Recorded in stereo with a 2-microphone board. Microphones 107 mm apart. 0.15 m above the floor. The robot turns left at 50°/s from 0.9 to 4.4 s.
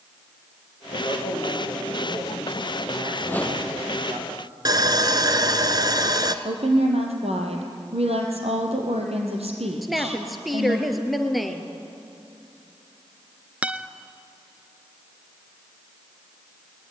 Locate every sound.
0.9 s a man speaking: 60° left, 8 m; by 4.2 s 105° right, 8 m
3.2 s a whoosh: 20° left, 1.8 m; by 3.8 s 10° right, 1.8 m
4.7 s sawing: 40° right (ahead or behind), 1.1 m
6.5 s a woman speaking: 70° right (ahead or behind), 4.5 m
9.8 s a woman speaking: centre (ahead or behind), 2.5 m
13.6 s a guitar: 10° right (ahead or behind), 0.8 m